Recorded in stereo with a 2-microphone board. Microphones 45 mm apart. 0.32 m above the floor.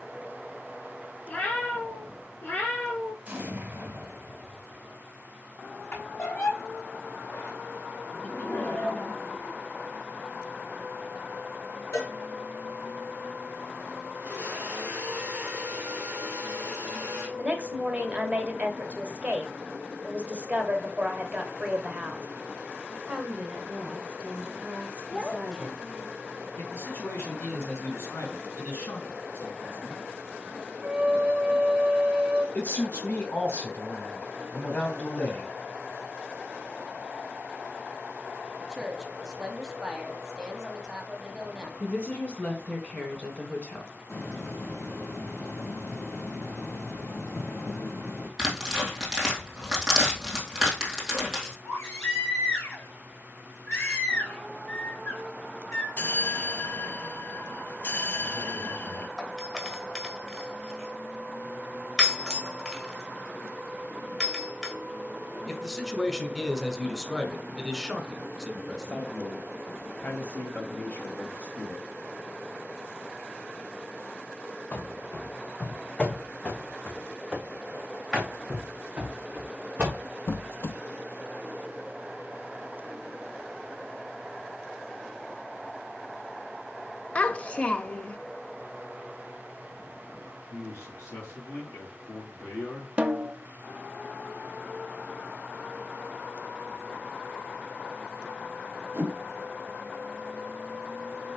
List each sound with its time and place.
1.3 s a cat meowing: 40° left (ahead or behind), 3 m; by 3.1 s 65° left (ahead or behind), 2.5 m
3.2 s an explosion: 35° right (ahead or behind), 1.7 m
5.9 s a squeak: 70° left (ahead or behind), 3.5 m
8.1 s laughter: 40° left (ahead or behind), 3 m
11.9 s a cowbell: 70° left (ahead or behind), 3.5 m
14.1 s a blender: 40° right (ahead or behind), 1.6 m
17.4 s a woman speaking: 25° right (ahead or behind), 1.2 m
22.9 s a woman speaking: 20° right (ahead or behind), 1.2 m
25.1 s a child speaking: 10° left (ahead or behind), 1.1 m
26.6 s a man speaking: 65° left (ahead or behind), 3.5 m
30.8 s a flute: 15° right (ahead or behind), 3.5 m
32.5 s a man speaking: 45° left (ahead or behind), 2.5 m
38.6 s a woman speaking: 5° right (ahead or behind), 2 m
41.8 s a woman speaking: 25° left (ahead or behind), 2.5 m
44.1 s a hiss: 90° left, 2.5 m
48.4 s tearing paper: 10° right (ahead or behind), 3 m
51.6 s a baby crying: 75° left (ahead or behind), 4 m
56.0 s a bell: 50° left (ahead or behind), 0.6 m
59.2 s a doorbell: 15° left (ahead or behind), 1.5 m
65.5 s a man speaking: 5° left (ahead or behind), 1.6 m
68.8 s a man speaking: 50° left (ahead or behind), 1.8 m
74.7 s running footsteps: 50° left (ahead or behind), 1.6 m; by 80.0 s 25° right (ahead or behind), 2.5 m
80.3 s a squeak: 60° left (ahead or behind), 0.5 m
87.2 s a child speaking: 30° left (ahead or behind), 0.5 m
90.5 s a man speaking: 70° left (ahead or behind), 3 m
93.0 s a snare drum: 25° right (ahead or behind), 0.5 m
98.9 s a whoosh: 50° right (ahead or behind), 1.1 m